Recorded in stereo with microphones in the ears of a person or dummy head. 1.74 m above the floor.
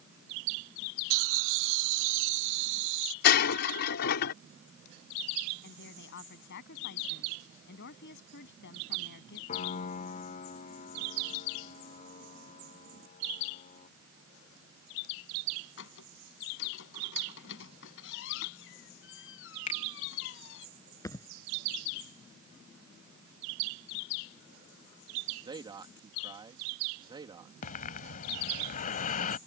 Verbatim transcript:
And there they offered sacrifices, and Orpheus purged them from their guilt. Zadok, he cried, Zadok.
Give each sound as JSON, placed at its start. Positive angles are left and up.
{"t": 1.1, "sound": "laughter", "side_deg": -75}
{"t": 3.2, "sound": "breaking glass", "side_deg": 60}
{"t": 5.6, "sound": "a woman speaking", "side_deg": 65}
{"t": 9.5, "sound": "a piano", "side_deg": 45}
{"t": 15.8, "sound": "a squeak", "side_deg": 70}
{"t": 19.7, "sound": "a finger snap", "side_deg": 40}
{"t": 21.0, "sound": "a thud", "side_deg": 15}
{"t": 25.4, "sound": "a man speaking", "side_deg": -25}
{"t": 27.6, "sound": "breathing", "side_deg": 45}